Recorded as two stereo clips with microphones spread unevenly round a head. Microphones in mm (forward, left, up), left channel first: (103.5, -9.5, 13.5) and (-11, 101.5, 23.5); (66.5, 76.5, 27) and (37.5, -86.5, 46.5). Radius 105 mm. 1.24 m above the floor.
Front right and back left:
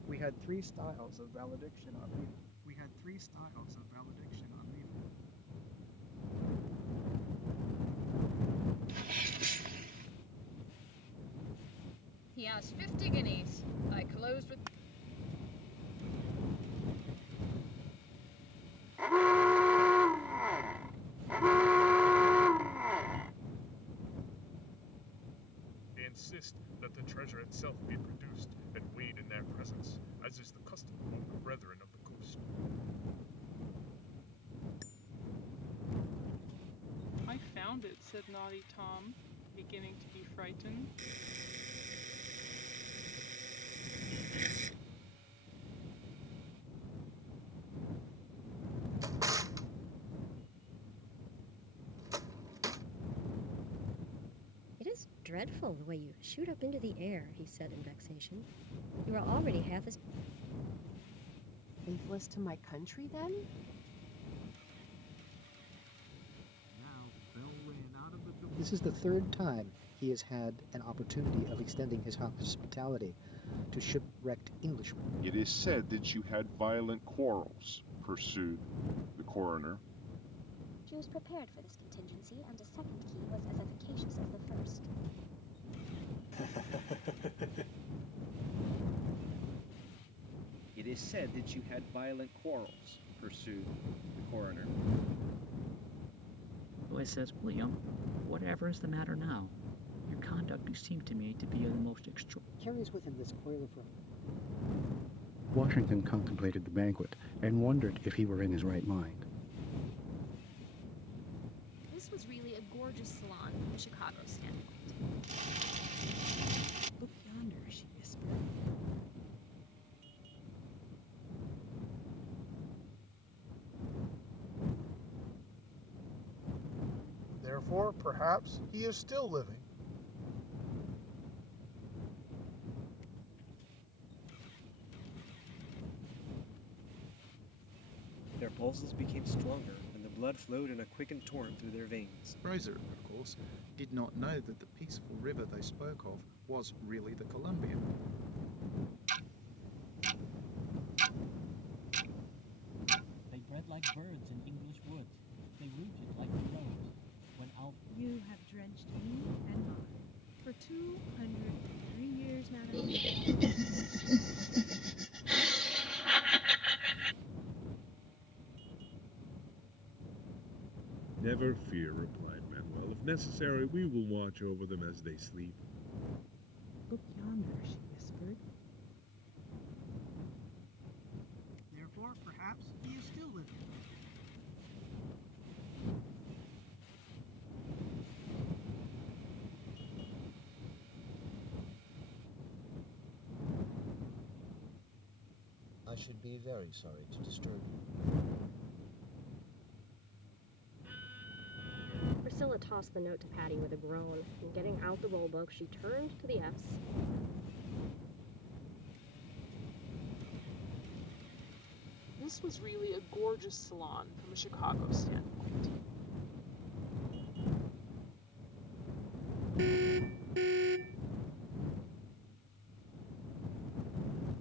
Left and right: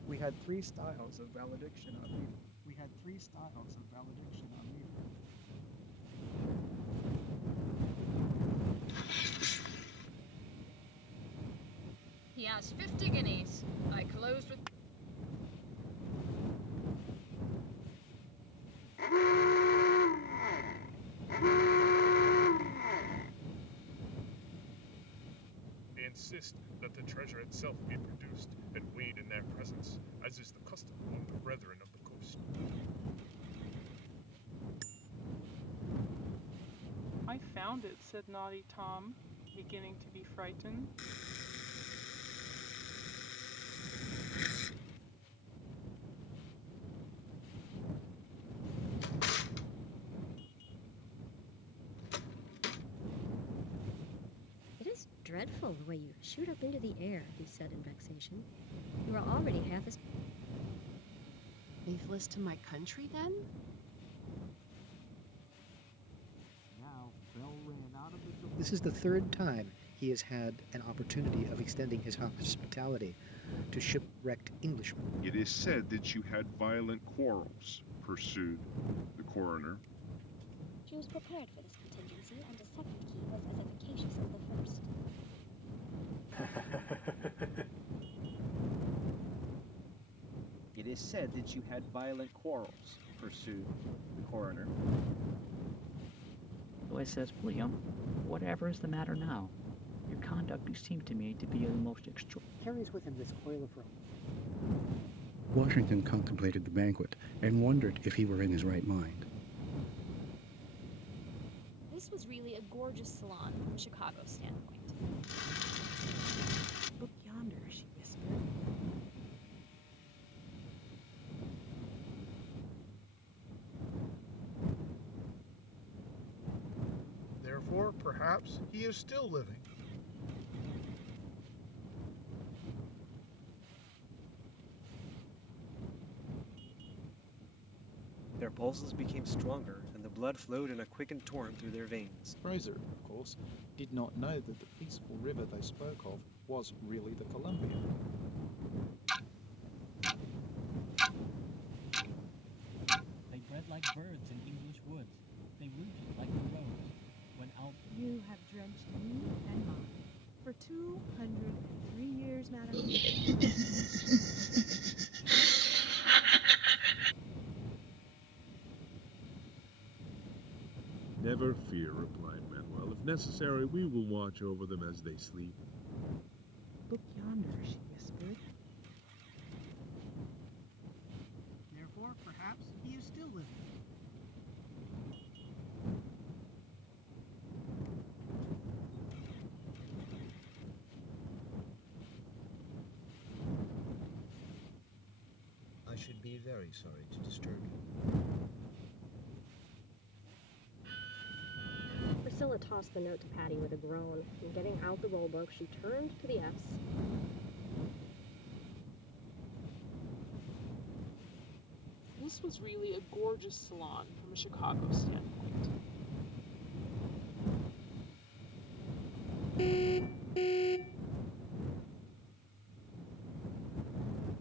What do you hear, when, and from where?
0.1 s a man speaking: straight behind; by 2.4 s 145° right
2.6 s a man speaking: 140° left
8.9 s a sneeze: 105° left
12.4 s a woman speaking: 95° right
14.7 s crushing: 170° right
19.0 s an alarm: 55° left
26.0 s a man speaking: 80° right
34.8 s a bicycle bell: 120° right
37.3 s a woman speaking: 25° right
41.0 s a buzzer: 100° left
49.0 s a drawer: 70° left
54.8 s a woman speaking: 100° left
61.9 s a woman speaking: 120° right
66.7 s a man speaking: 155° left
68.6 s a man speaking: 155° right
75.2 s a man speaking: 75° left
80.9 s a woman speaking: 20° left
86.3 s laughter: straight ahead
90.8 s a man speaking: 170° right
96.9 s a man speaking: 165° left
102.5 s a man speaking: 5° left
105.5 s a man speaking: 135° right
111.9 s a woman speaking: 45° right
115.2 s crumpling: 95° left
117.0 s a woman speaking: 20° right
127.4 s a man speaking: 70° left
138.4 s a man speaking: 10° right
142.4 s a man speaking: 135° left
149.1 s ticking: 165° left
153.3 s a man speaking: 160° right
157.9 s a woman speaking: 30° right
162.7 s laughter: 140° right
171.2 s a man speaking: 170° right
176.9 s a woman speaking: 80° right
181.7 s a man speaking: 125° left
195.9 s a man speaking: 75° left
200.8 s a violin: 140° right
202.2 s a woman speaking: 125° left
212.2 s a woman speaking: 20° left
219.6 s an alarm: 145° left